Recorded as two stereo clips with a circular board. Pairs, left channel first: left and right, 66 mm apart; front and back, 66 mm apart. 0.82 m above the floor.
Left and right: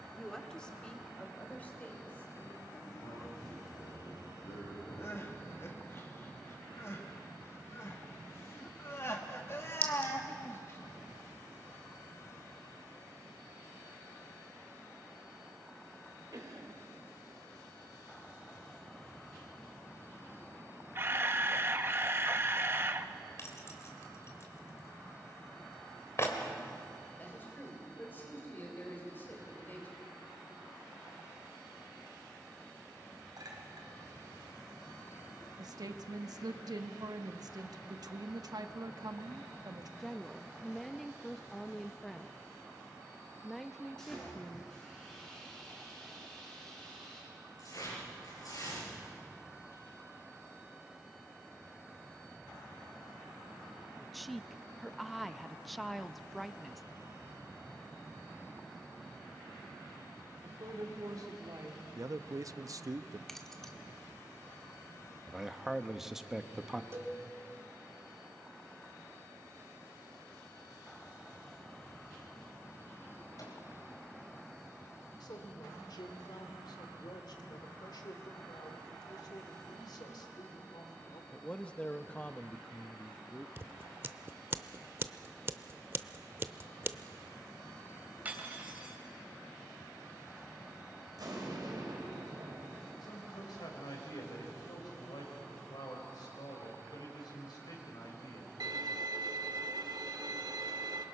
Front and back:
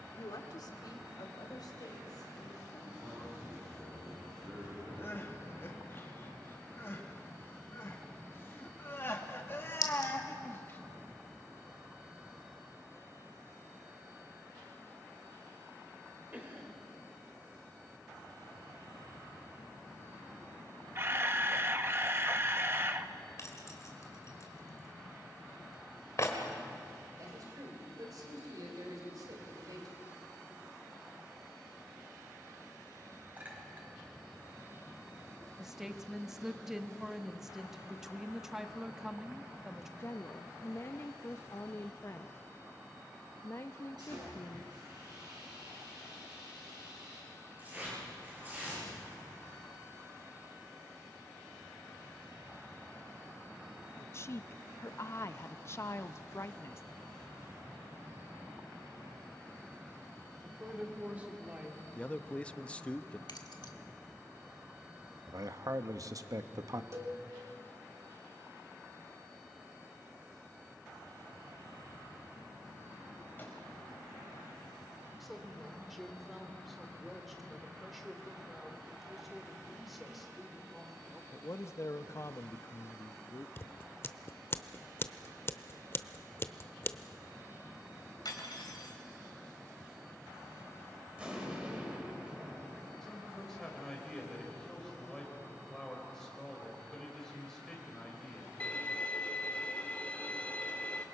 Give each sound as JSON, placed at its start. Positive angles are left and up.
{"t": 0.1, "sound": "a woman speaking", "azimuth_deg": 5, "distance_m": 2.0}
{"t": 2.9, "sound": "a man speaking", "azimuth_deg": 120, "distance_m": 9.5}
{"t": 5.0, "sound": "crying", "azimuth_deg": 50, "distance_m": 1.8}
{"t": 9.8, "sound": "a clink", "azimuth_deg": 25, "distance_m": 1.6}
{"t": 16.3, "sound": "a cough", "azimuth_deg": -115, "distance_m": 4.0}
{"t": 20.9, "sound": "a camera shutter", "azimuth_deg": -135, "distance_m": 0.8}
{"t": 23.4, "sound": "keys jangling", "azimuth_deg": 45, "distance_m": 3.0}
{"t": 27.1, "sound": "a man speaking", "azimuth_deg": 150, "distance_m": 4.0}
{"t": 33.4, "sound": "a clink", "azimuth_deg": -115, "distance_m": 3.5}
{"t": 35.6, "sound": "a woman speaking", "azimuth_deg": -95, "distance_m": 1.0}
{"t": 40.0, "sound": "a woman speaking", "azimuth_deg": 5, "distance_m": 0.6}
{"t": 44.0, "sound": "sawing", "azimuth_deg": 175, "distance_m": 8.5}
{"t": 47.6, "sound": "tearing paper", "azimuth_deg": 115, "distance_m": 9.5}
{"t": 54.0, "sound": "a woman speaking", "azimuth_deg": 0, "distance_m": 0.6}
{"t": 60.4, "sound": "a woman speaking", "azimuth_deg": -110, "distance_m": 2.5}
{"t": 62.0, "sound": "a man speaking", "azimuth_deg": -70, "distance_m": 0.6}
{"t": 63.3, "sound": "keys jangling", "azimuth_deg": 5, "distance_m": 1.4}
{"t": 65.3, "sound": "a man speaking", "azimuth_deg": -175, "distance_m": 0.9}
{"t": 66.9, "sound": "a cowbell", "azimuth_deg": -135, "distance_m": 1.7}
{"t": 73.4, "sound": "a microwave", "azimuth_deg": 60, "distance_m": 4.5}
{"t": 75.2, "sound": "a woman speaking", "azimuth_deg": 90, "distance_m": 2.5}
{"t": 81.3, "sound": "a man speaking", "azimuth_deg": 25, "distance_m": 0.7}
{"t": 83.6, "sound": "scissors", "azimuth_deg": -45, "distance_m": 0.6}
{"t": 88.2, "sound": "cutlery clinking", "azimuth_deg": -20, "distance_m": 2.5}
{"t": 91.2, "sound": "an explosion", "azimuth_deg": -110, "distance_m": 5.0}
{"t": 93.0, "sound": "a man speaking", "azimuth_deg": 80, "distance_m": 4.5}
{"t": 98.6, "sound": "a violin", "azimuth_deg": -70, "distance_m": 1.1}